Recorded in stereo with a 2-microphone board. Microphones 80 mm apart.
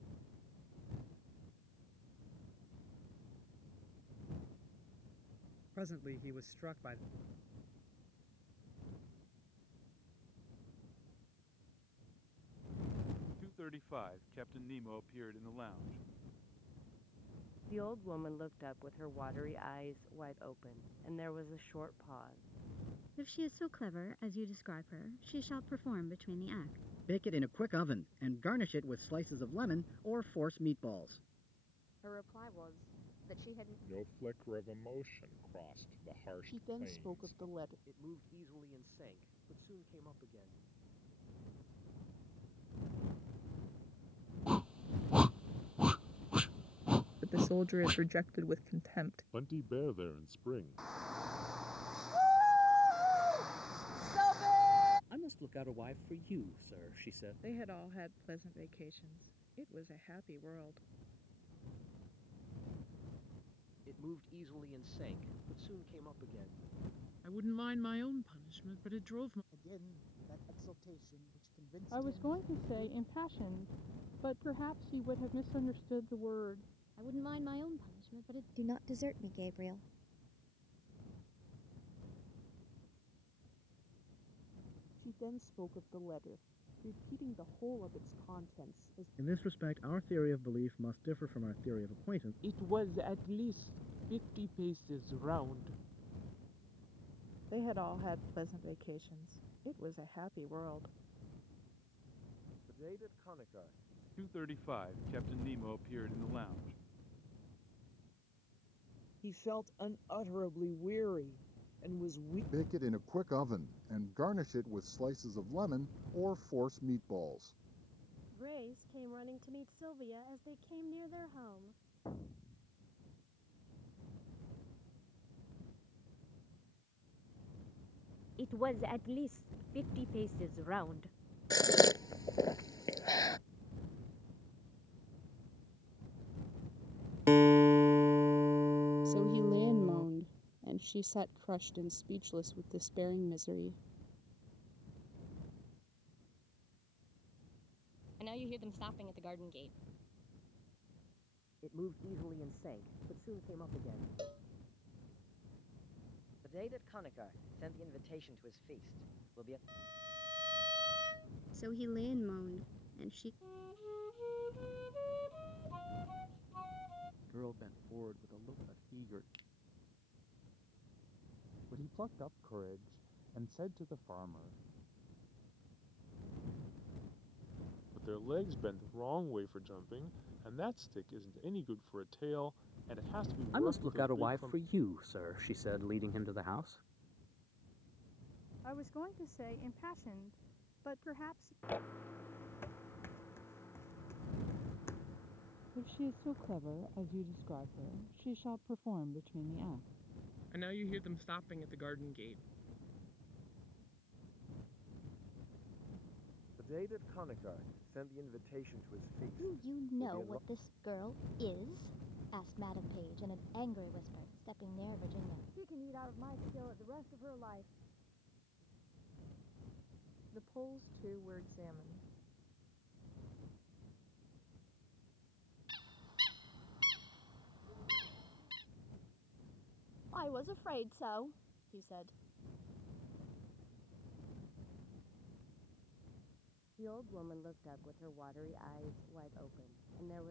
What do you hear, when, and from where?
5.8 s a man speaking: 40° right (ahead or behind)
13.4 s a man speaking: 5° right (ahead or behind)
17.7 s a woman speaking: 15° left (ahead or behind)
23.2 s a woman speaking: 20° left (ahead or behind)
27.1 s a man speaking: 20° left (ahead or behind)
32.0 s a woman speaking: 45° left (ahead or behind)
33.9 s a man speaking: 20° left (ahead or behind)
36.5 s a woman speaking: 70° right (ahead or behind)
37.9 s a man speaking: 30° right (ahead or behind)
44.5 s a whoosh: 10° right (ahead or behind)
47.2 s a woman speaking: 40° right (ahead or behind)
49.3 s a man speaking: 10° left (ahead or behind)
50.8 s a shout: 5° right (ahead or behind)
55.1 s a man speaking: 30° right (ahead or behind)
57.4 s a woman speaking: 25° right (ahead or behind)
63.9 s a man speaking: 10° right (ahead or behind)
67.2 s a woman speaking: 5° right (ahead or behind)
69.5 s a man speaking: 60° left (ahead or behind)
71.9 s a woman speaking: 65° left (ahead or behind)
77.0 s a woman speaking: 85° right
78.6 s a woman speaking: 45° right (ahead or behind)
85.0 s a woman speaking: 40° left (ahead or behind)
89.2 s a man speaking: 25° left (ahead or behind)
92.4 s a woman speaking: 20° right (ahead or behind)
97.5 s a woman speaking: 75° right (ahead or behind)
102.7 s a man speaking: 40° right (ahead or behind)
104.2 s a man speaking: 15° left (ahead or behind)
109.2 s a woman speaking: 40° left (ahead or behind)
112.5 s a man speaking: 55° right (ahead or behind)
118.3 s a woman speaking: 75° right (ahead or behind)
122.0 s an explosion: 60° left (ahead or behind)
128.4 s a woman speaking: 10° left (ahead or behind)
131.5 s a gasp: 50° left (ahead or behind)
137.3 s a guitar: 35° right (ahead or behind)
139.1 s a woman speaking: 60° right (ahead or behind)
148.2 s a woman speaking: 5° right (ahead or behind)
151.6 s a man speaking: 30° left (ahead or behind)
154.2 s a cowbell: 85° right
156.4 s a man speaking: centre (ahead or behind)
159.7 s a violin: 60° right (ahead or behind)
161.5 s a woman speaking: 5° left (ahead or behind)
163.4 s a flute: centre (ahead or behind)
167.2 s a man speaking: 50° right (ahead or behind)
169.3 s a finger snap: 75° right (ahead or behind)
171.7 s a man speaking: 70° right (ahead or behind)
177.9 s a man speaking: 5° right (ahead or behind)
183.5 s a man speaking: 50° right (ahead or behind)
188.6 s a woman speaking: 35° left (ahead or behind)
191.6 s footsteps: 20° left (ahead or behind); by 196.5 s 35° left (ahead or behind)
195.8 s a woman speaking: 25° right (ahead or behind)
200.5 s a woman speaking: 15° left (ahead or behind)
206.6 s a man speaking: 25° right (ahead or behind)
209.4 s a woman speaking: 70° left (ahead or behind)
215.6 s a woman speaking: 50° right (ahead or behind)
220.3 s a woman speaking: 25° right (ahead or behind)
225.7 s a bird: 70° right (ahead or behind)
230.1 s a woman speaking: 30° left (ahead or behind)
236.8 s a woman speaking: 10° right (ahead or behind)